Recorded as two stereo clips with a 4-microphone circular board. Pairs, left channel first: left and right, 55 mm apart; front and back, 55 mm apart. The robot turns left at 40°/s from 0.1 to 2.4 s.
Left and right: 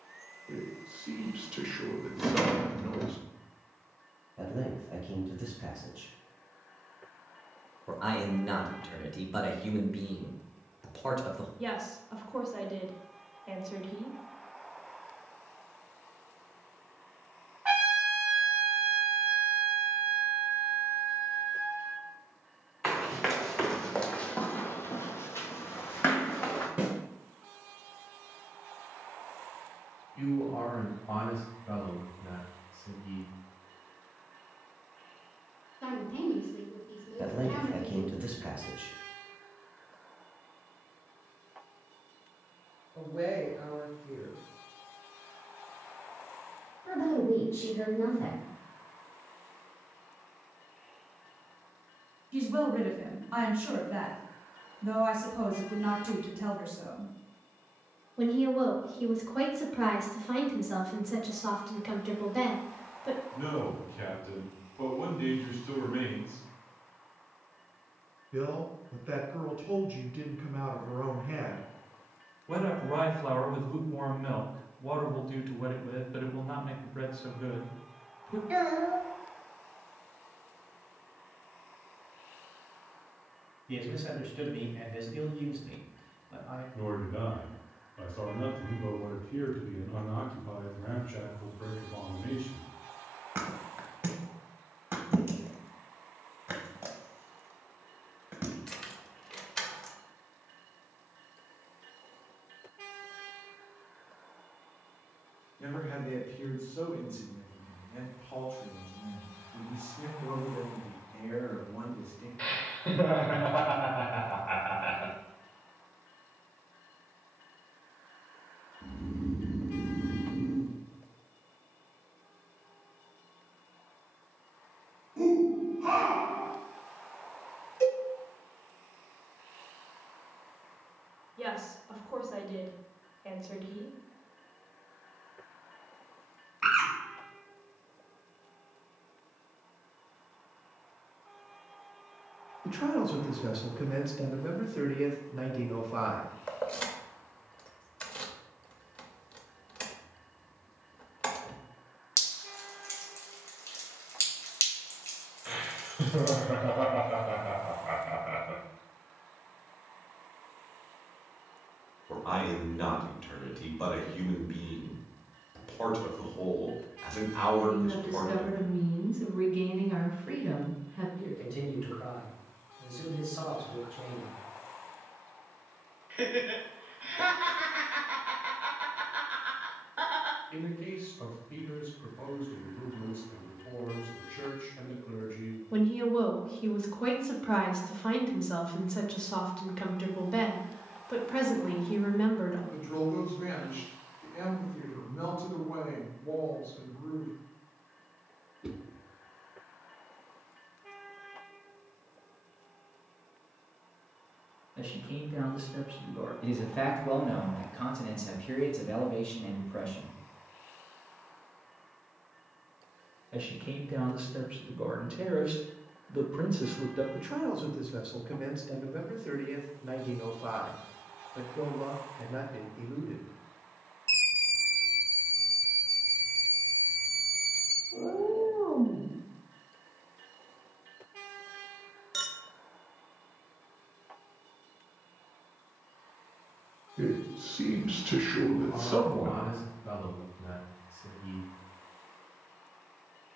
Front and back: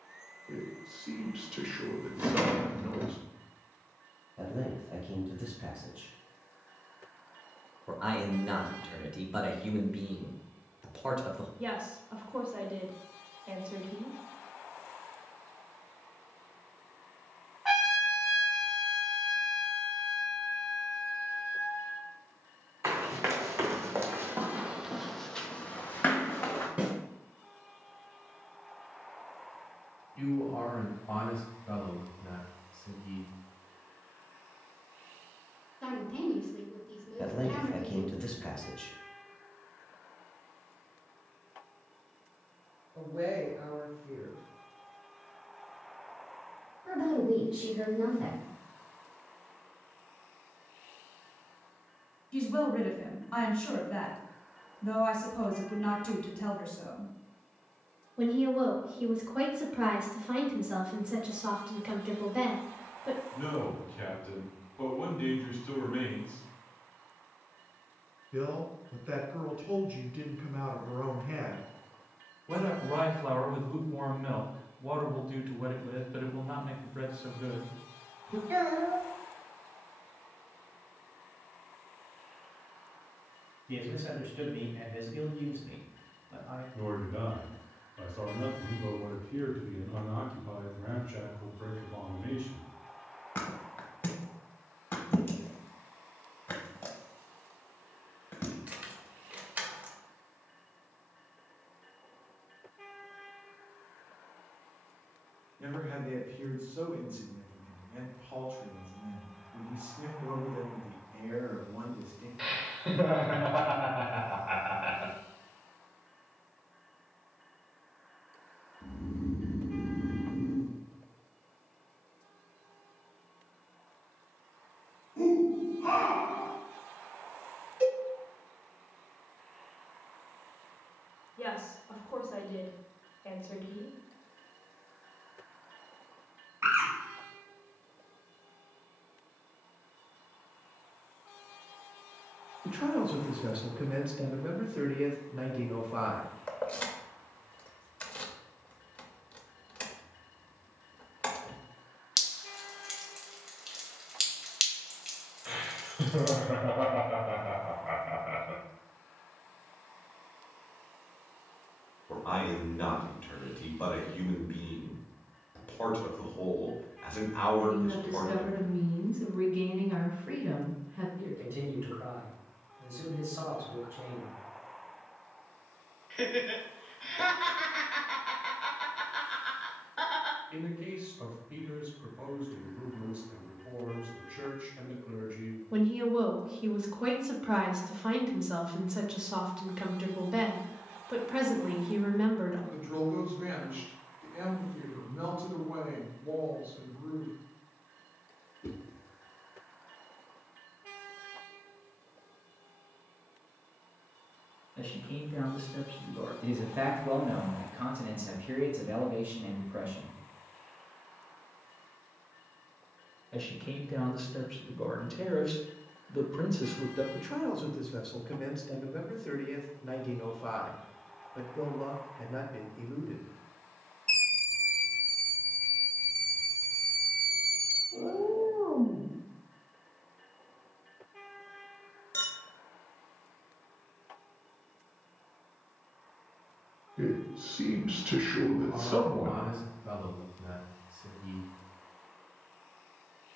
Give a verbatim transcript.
It seems to show that someone knows. At length I came to this passage. For I am not eternity, but a human being, a part of the... Yes, of course I did, answered he. You are an honest fellow, Nat, said he. Simultaneously with these moves, At length I came to this passage. Away our fears. For about a week she heard nothing. He's well rid of him, I am sure of that, though I suppose it would not do to tell her so. When he awoke, he was quite surprised to find himself in such a soft and comfortable bed, but... No, Captain, but one danger still remains. Bill, what that girl told you didn't come out of her own head. Wet up rye flour with lukewarm milk. Water will do to wet it with, but it will not make the bread so good. Put... He has misunderstood me and has ill-used me, but I... Nor did I. I saw nothing but what appeared to be an unoccupied, ramshackle brick abomination. Never had they appeared so insignificant, yet paltry as men, when he sniffed over them with the air of one distinct... Yes, of course I did, answered he. The trials with this vessel commenced on November thirtieth, nineteen oh five. For I am not eternity, but a human being, a part of the whole, as an hour is part of... You have discovered a means of regaining our freedom. Have Peter continued to cry, and soon his sobs broke chain. In the case of Peter's proposed improvements and reforms in the church and the clergy... When he awoke, he was quite surprised to find himself in such a soft and comfortable bed, but presently he remembered... The Drolgos vanished, the amphitheater melted away, walls and roof. As she came down the steps of the garden. It is a fact well known that continents have periods of elevation and depression. As she came down the steps of the garden terrace, the princess looked up. The trials with this vessel commenced on November thirtieth, nineteen oh five, but ill luck had not been eluded. It seems to show that someone... You are an honest fellow, Nat, said he.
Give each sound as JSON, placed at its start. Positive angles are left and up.
{"t": 0.5, "sound": "a man speaking", "azimuth_deg": -95, "distance_m": 0.9}
{"t": 2.2, "sound": "a rattle", "azimuth_deg": -175, "distance_m": 0.8}
{"t": 4.4, "sound": "a man speaking", "azimuth_deg": -160, "distance_m": 1.3}
{"t": 7.9, "sound": "a man speaking", "azimuth_deg": 175, "distance_m": 0.8}
{"t": 11.6, "sound": "a woman speaking", "azimuth_deg": -175, "distance_m": 0.8}
{"t": 17.6, "sound": "a trumpet", "azimuth_deg": -110, "distance_m": 1.4}
{"t": 22.8, "sound": "running footsteps", "azimuth_deg": 180, "distance_m": 1.2}
{"t": 26.8, "sound": "a snare drum", "azimuth_deg": -135, "distance_m": 1.3}
{"t": 30.1, "sound": "a man speaking", "azimuth_deg": 40, "distance_m": 1.9}
{"t": 35.8, "sound": "a woman speaking", "azimuth_deg": 60, "distance_m": 1.3}
{"t": 37.2, "sound": "a man speaking", "azimuth_deg": -55, "distance_m": 0.9}
{"t": 42.9, "sound": "a woman speaking", "azimuth_deg": -165, "distance_m": 2.0}
{"t": 46.9, "sound": "a woman speaking", "azimuth_deg": 110, "distance_m": 1.8}
{"t": 52.3, "sound": "a woman speaking", "azimuth_deg": -40, "distance_m": 1.3}
{"t": 58.2, "sound": "a woman speaking", "azimuth_deg": 175, "distance_m": 1.2}
{"t": 63.3, "sound": "a man speaking", "azimuth_deg": 55, "distance_m": 1.9}
{"t": 68.3, "sound": "a man speaking", "azimuth_deg": -140, "distance_m": 1.3}
{"t": 72.5, "sound": "a man speaking", "azimuth_deg": 155, "distance_m": 1.1}
{"t": 78.5, "sound": "a child speaking", "azimuth_deg": -155, "distance_m": 1.2}
{"t": 83.7, "sound": "a man speaking", "azimuth_deg": -165, "distance_m": 1.8}
{"t": 86.7, "sound": "a man speaking", "azimuth_deg": 140, "distance_m": 1.2}
{"t": 93.3, "sound": "a thud", "azimuth_deg": -45, "distance_m": 0.7}
{"t": 98.7, "sound": "keys jangling", "azimuth_deg": 160, "distance_m": 0.6}
{"t": 105.6, "sound": "a man speaking", "azimuth_deg": 140, "distance_m": 2.0}
{"t": 112.4, "sound": "laughter", "azimuth_deg": 115, "distance_m": 0.9}
{"t": 118.8, "sound": "snoring", "azimuth_deg": 0, "distance_m": 0.6}
{"t": 125.2, "sound": "a shout", "azimuth_deg": -20, "distance_m": 1.5}
{"t": 127.8, "sound": "a cowbell", "azimuth_deg": 125, "distance_m": 1.6}
{"t": 131.4, "sound": "a woman speaking", "azimuth_deg": 0, "distance_m": 1.0}
{"t": 136.6, "sound": "a bird", "azimuth_deg": 180, "distance_m": 2.0}
{"t": 142.6, "sound": "a man speaking", "azimuth_deg": -165, "distance_m": 1.0}
{"t": 146.5, "sound": "keys jangling", "azimuth_deg": 40, "distance_m": 0.5}
{"t": 152.2, "sound": "dripping", "azimuth_deg": 100, "distance_m": 0.8}
{"t": 155.4, "sound": "laughter", "azimuth_deg": -160, "distance_m": 1.4}
{"t": 162.1, "sound": "a man speaking", "azimuth_deg": 25, "distance_m": 1.2}
{"t": 167.6, "sound": "a woman speaking", "azimuth_deg": -145, "distance_m": 1.5}
{"t": 171.2, "sound": "a man speaking", "azimuth_deg": 155, "distance_m": 1.5}
{"t": 176.1, "sound": "laughter", "azimuth_deg": -75, "distance_m": 0.9}
{"t": 180.5, "sound": "a man speaking", "azimuth_deg": 135, "distance_m": 1.6}
{"t": 185.7, "sound": "a woman speaking", "azimuth_deg": 130, "distance_m": 0.8}
{"t": 192.7, "sound": "a woman speaking", "azimuth_deg": 135, "distance_m": 2.5}
{"t": 198.6, "sound": "a whoosh", "azimuth_deg": -10, "distance_m": 0.6}
{"t": 204.8, "sound": "a man speaking", "azimuth_deg": -40, "distance_m": 1.4}
{"t": 206.4, "sound": "a man speaking", "azimuth_deg": 155, "distance_m": 1.1}
{"t": 213.3, "sound": "a man speaking", "azimuth_deg": -70, "distance_m": 0.9}
{"t": 217.1, "sound": "a man speaking", "azimuth_deg": -65, "distance_m": 0.8}
{"t": 224.1, "sound": "a scream", "azimuth_deg": 70, "distance_m": 1.8}
{"t": 227.9, "sound": "a cat meowing", "azimuth_deg": 165, "distance_m": 0.7}
{"t": 232.1, "sound": "a clink", "azimuth_deg": 0, "distance_m": 0.6}
{"t": 237.0, "sound": "a man speaking", "azimuth_deg": -155, "distance_m": 1.6}
{"t": 238.3, "sound": "a man speaking", "azimuth_deg": 125, "distance_m": 2.5}